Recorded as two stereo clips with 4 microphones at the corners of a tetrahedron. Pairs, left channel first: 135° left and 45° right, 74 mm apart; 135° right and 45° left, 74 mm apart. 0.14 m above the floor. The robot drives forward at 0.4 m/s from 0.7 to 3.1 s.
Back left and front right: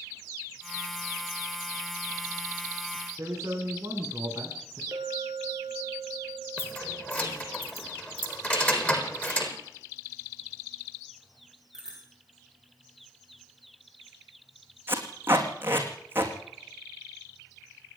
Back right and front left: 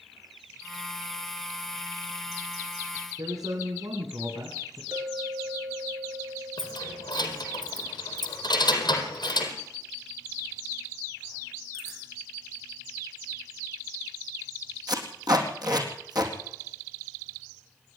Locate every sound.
3.2 s a man speaking: 5° left, 7 m
4.9 s a clink: 5° left, 7.5 m
6.6 s keys jangling: 155° right, 4 m
11.7 s a bicycle bell: 175° left, 9 m
14.9 s tape being pulled: 15° left, 3.5 m